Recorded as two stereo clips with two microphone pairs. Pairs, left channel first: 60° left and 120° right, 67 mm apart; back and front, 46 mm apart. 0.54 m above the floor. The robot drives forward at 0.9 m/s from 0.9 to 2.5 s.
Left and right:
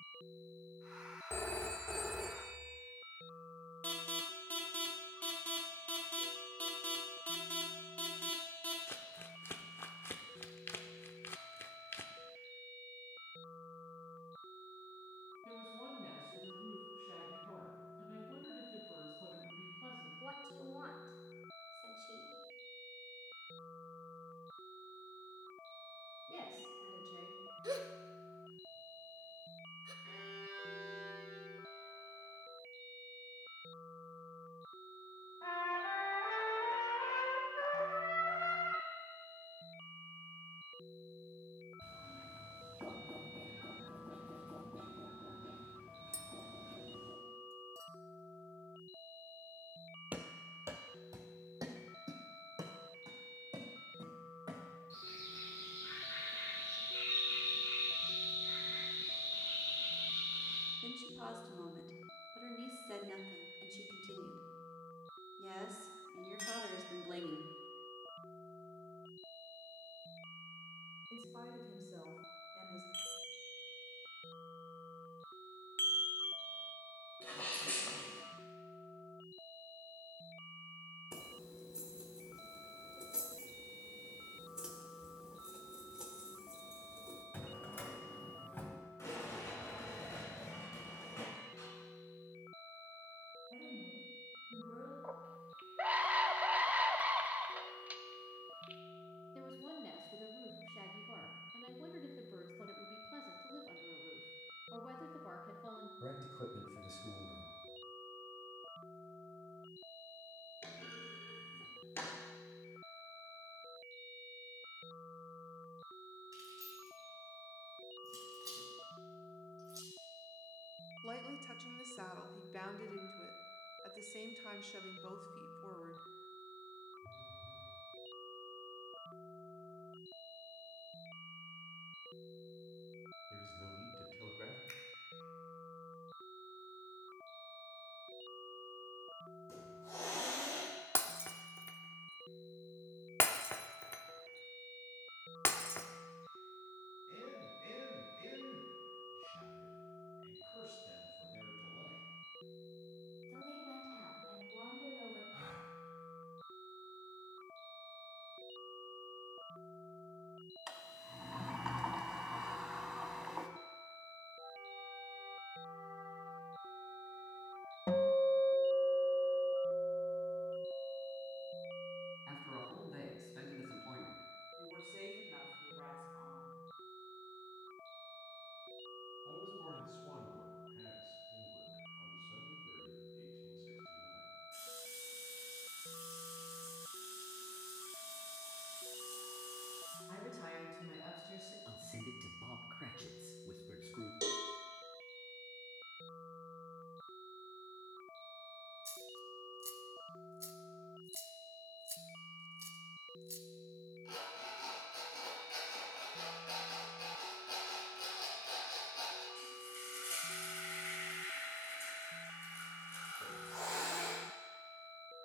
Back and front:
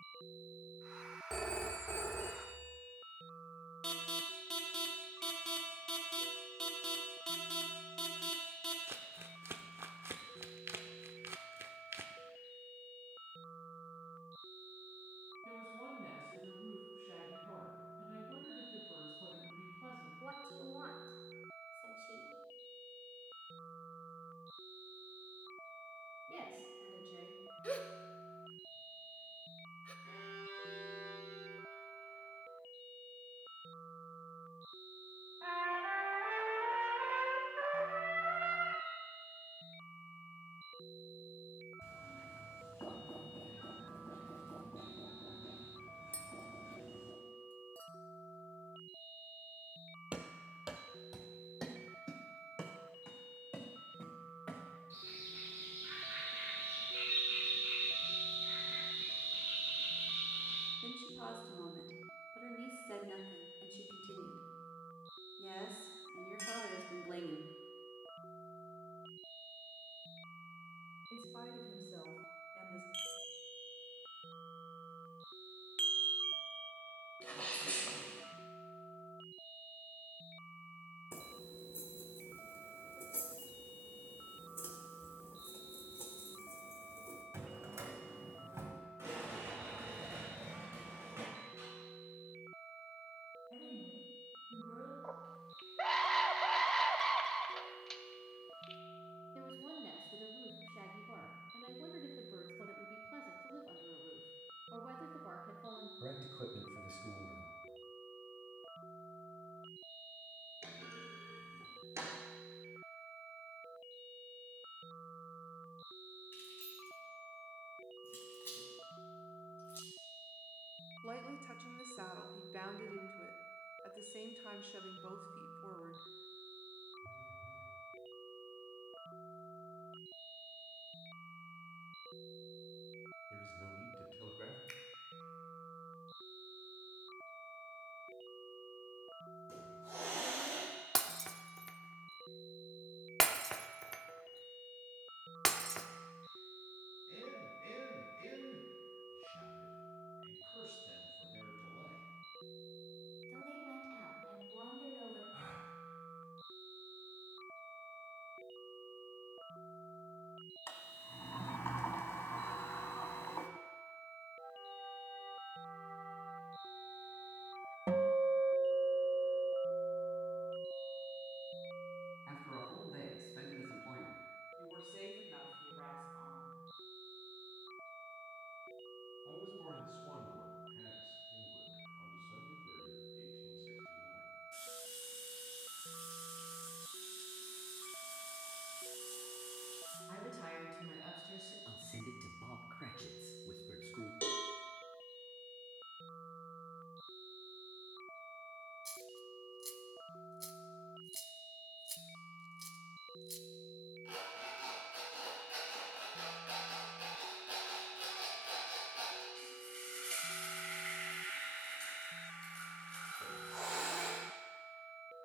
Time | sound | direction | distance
1.3 | a phone ringing | 90° left | 0.6 m
3.8 | an alarm | 105° left | 1.5 m
8.9 | crumpling | 10° left | 0.7 m
15.4 | a woman speaking | 25° left | 3.5 m
20.2 | a woman speaking | 45° right | 2 m
26.3 | a woman speaking | 50° left | 3.5 m
27.6 | a gasp | 120° right | 0.8 m
30.0 | a violin | 160° left | 3.5 m
35.4 | a trumpet | 45° left | 1.4 m
41.8 | knocking | 170° left | 4.5 m
46.1 | tapping | 140° right | 0.7 m
50.1 | running footsteps | 55° right | 0.9 m
54.9 | a bird | 20° left | 5 m
60.8 | a woman speaking | 165° left | 1.5 m
66.4 | a clink | 170° left | 2 m
71.1 | a woman speaking | 135° right | 1.9 m
72.9 | a chime | 110° left | 0.6 m
77.2 | a sneeze | 120° left | 2.5 m
81.1 | keys jangling | 165° left | 1.1 m
87.3 | a drawer | straight ahead | 1.6 m
89.0 | a rattle | 20° left | 5.5 m
93.5 | a woman speaking | 70° left | 5 m
95.0 | a scream | 110° right | 0.7 m
99.3 | a woman speaking | 15° right | 1.0 m
106.0 | a man speaking | 60° left | 2.5 m
110.6 | a clunk | 10° left | 3 m
116.3 | keys jangling | 145° right | 2.5 m
121.0 | a woman speaking | 25° right | 0.8 m
127.0 | a phone buzzing | 60° left | 5 m
133.3 | a man speaking | 130° left | 1.8 m
134.7 | a finger snap | 100° left | 1.1 m
139.5 | a hiss | 20° left | 5.5 m
140.9 | breaking glass | 95° left | 0.6 m
147.1 | a man speaking | 15° left | 4.5 m
153.3 | a woman speaking | 85° left | 4.5 m
155.3 | a gasp | 145° right | 3 m
160.7 | a sliding door | 160° left | 0.8 m
164.4 | a flute | 110° right | 1.2 m
167.9 | a guitar | 20° left | 0.6 m
172.3 | a man speaking | 155° left | 4 m
174.6 | a woman speaking | 70° right | 2 m
179.2 | a man speaking | 55° left | 4.5 m
184.5 | a running tap | 100° left | 3.5 m
190.1 | a woman speaking | 95° left | 4 m
191.7 | a man speaking | 165° right | 0.7 m
194.2 | a cowbell | 135° right | 1.2 m
198.8 | a dropped coin | 80° right | 0.6 m
204.1 | an alarm clock | 55° left | 3.5 m
209.3 | frying | 110° left | 3 m
213.2 | a hiss | 75° left | 3.5 m